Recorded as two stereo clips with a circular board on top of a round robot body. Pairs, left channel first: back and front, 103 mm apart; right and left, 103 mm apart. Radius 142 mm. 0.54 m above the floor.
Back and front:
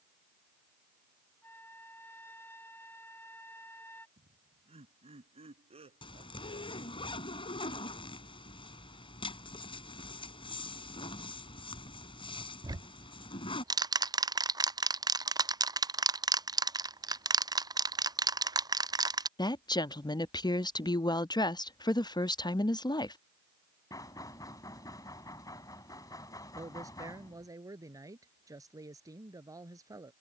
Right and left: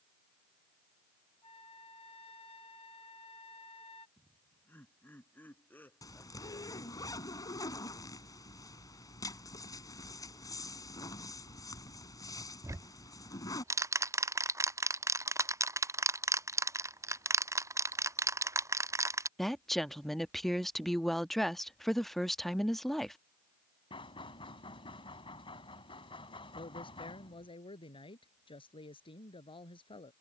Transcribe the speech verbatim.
That gentleman appears to be well dressed for the first time in his life. Though this baron was a worthy knight, justly esteemed of all his fellows.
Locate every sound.
1.4 s a flute: 110° right
4.2 s laughter: 15° right
6.0 s a zipper: 145° right
12.6 s ticking: 35° left
19.4 s a woman speaking: 175° right
23.9 s knocking: 125° right
26.6 s a man speaking: 55° right